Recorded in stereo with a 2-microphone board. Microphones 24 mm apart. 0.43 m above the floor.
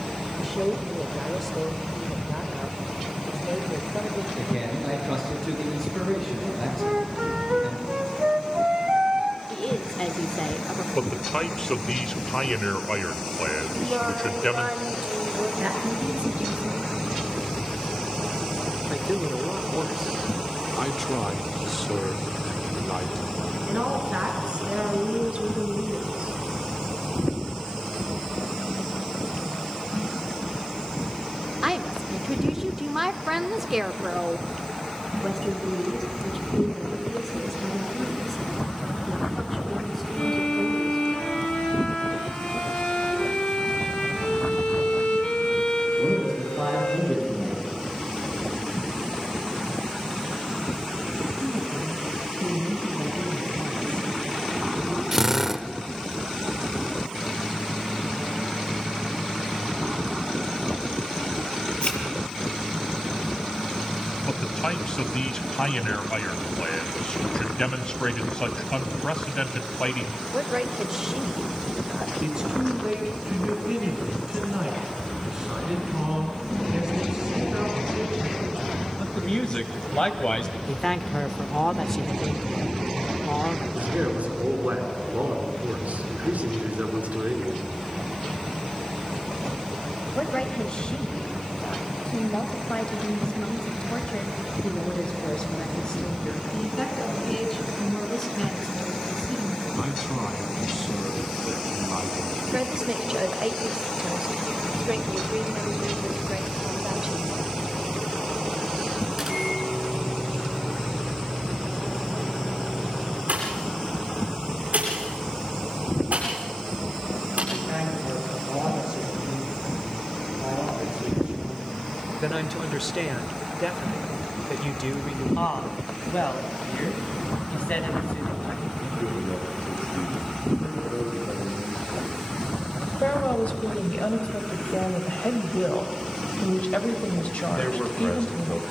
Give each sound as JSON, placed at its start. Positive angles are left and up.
{"t": 0.4, "sound": "a woman speaking", "side_deg": 0, "distance_m": 1.5}
{"t": 4.4, "sound": "a man speaking", "side_deg": 5, "distance_m": 7.5}
{"t": 6.8, "sound": "a flute", "side_deg": -30, "distance_m": 1.6}
{"t": 9.5, "sound": "a woman speaking", "side_deg": 25, "distance_m": 1.2}
{"t": 10.9, "sound": "a man speaking", "side_deg": 25, "distance_m": 1.5}
{"t": 13.7, "sound": "singing", "side_deg": -30, "distance_m": 1.6}
{"t": 15.6, "sound": "a woman speaking", "side_deg": -65, "distance_m": 7.5}
{"t": 18.9, "sound": "a man speaking", "side_deg": -15, "distance_m": 1.0}
{"t": 20.8, "sound": "a man speaking", "side_deg": 5, "distance_m": 0.9}
{"t": 23.7, "sound": "a woman speaking", "side_deg": -50, "distance_m": 5.0}
{"t": 31.6, "sound": "a woman speaking", "side_deg": -15, "distance_m": 0.8}
{"t": 35.2, "sound": "a woman speaking", "side_deg": 5, "distance_m": 4.5}
{"t": 40.2, "sound": "a violin", "side_deg": 70, "distance_m": 7.0}
{"t": 46.0, "sound": "a man speaking", "side_deg": 15, "distance_m": 9.5}
{"t": 51.4, "sound": "a woman speaking", "side_deg": 55, "distance_m": 3.0}
{"t": 55.1, "sound": "a drill", "side_deg": -10, "distance_m": 1.4}
{"t": 61.8, "sound": "a thud", "side_deg": 40, "distance_m": 5.5}
{"t": 64.2, "sound": "a man speaking", "side_deg": 30, "distance_m": 2.0}
{"t": 70.3, "sound": "a woman speaking", "side_deg": -20, "distance_m": 1.7}
{"t": 72.2, "sound": "a man speaking", "side_deg": -30, "distance_m": 6.0}
{"t": 79.0, "sound": "a man speaking", "side_deg": 40, "distance_m": 1.8}
{"t": 80.7, "sound": "a man speaking", "side_deg": 10, "distance_m": 0.8}
{"t": 83.8, "sound": "a man speaking", "side_deg": -75, "distance_m": 5.5}
{"t": 90.2, "sound": "a woman speaking", "side_deg": 40, "distance_m": 2.0}
{"t": 94.6, "sound": "a woman speaking", "side_deg": 35, "distance_m": 5.0}
{"t": 96.5, "sound": "a woman speaking", "side_deg": 10, "distance_m": 5.0}
{"t": 99.8, "sound": "a man speaking", "side_deg": 0, "distance_m": 4.0}
{"t": 102.5, "sound": "a woman speaking", "side_deg": -35, "distance_m": 2.0}
{"t": 109.1, "sound": "a microwave", "side_deg": -15, "distance_m": 4.5}
{"t": 113.3, "sound": "a pop", "side_deg": -75, "distance_m": 8.5}
{"t": 117.5, "sound": "a man speaking", "side_deg": -35, "distance_m": 8.5}
{"t": 122.2, "sound": "a man speaking", "side_deg": 5, "distance_m": 1.2}
{"t": 125.4, "sound": "a woman speaking", "side_deg": 70, "distance_m": 2.5}
{"t": 128.8, "sound": "a man speaking", "side_deg": 75, "distance_m": 8.0}
{"t": 132.8, "sound": "a woman speaking", "side_deg": 60, "distance_m": 2.5}
{"t": 137.6, "sound": "a man speaking", "side_deg": 50, "distance_m": 2.5}